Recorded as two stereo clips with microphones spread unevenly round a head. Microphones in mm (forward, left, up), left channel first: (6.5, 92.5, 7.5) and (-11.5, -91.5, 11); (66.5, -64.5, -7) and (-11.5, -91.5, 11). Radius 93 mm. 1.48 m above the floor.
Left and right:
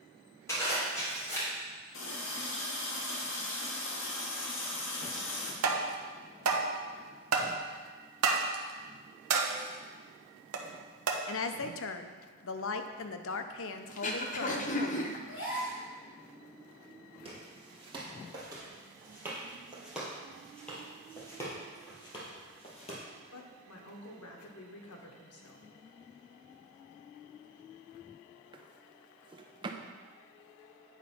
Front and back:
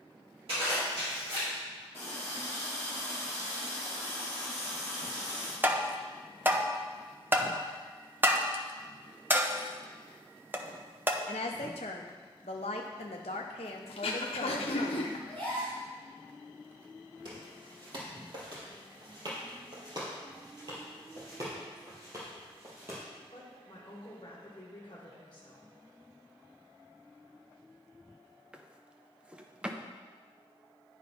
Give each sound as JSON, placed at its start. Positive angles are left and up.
{"t": 0.5, "sound": "a zipper", "azimuth_deg": 160, "distance_m": 3.0}
{"t": 1.9, "sound": "a running tap", "azimuth_deg": 100, "distance_m": 1.6}
{"t": 5.6, "sound": "tapping", "azimuth_deg": -100, "distance_m": 0.9}
{"t": 11.3, "sound": "a woman speaking", "azimuth_deg": 60, "distance_m": 0.6}
{"t": 13.9, "sound": "throat clearing", "azimuth_deg": 30, "distance_m": 0.8}
{"t": 15.3, "sound": "a gasp", "azimuth_deg": 105, "distance_m": 2.5}
{"t": 17.2, "sound": "footsteps", "azimuth_deg": -155, "distance_m": 3.0}
{"t": 23.3, "sound": "a woman speaking", "azimuth_deg": 75, "distance_m": 1.2}
{"t": 28.5, "sound": "a drawer", "azimuth_deg": -125, "distance_m": 0.5}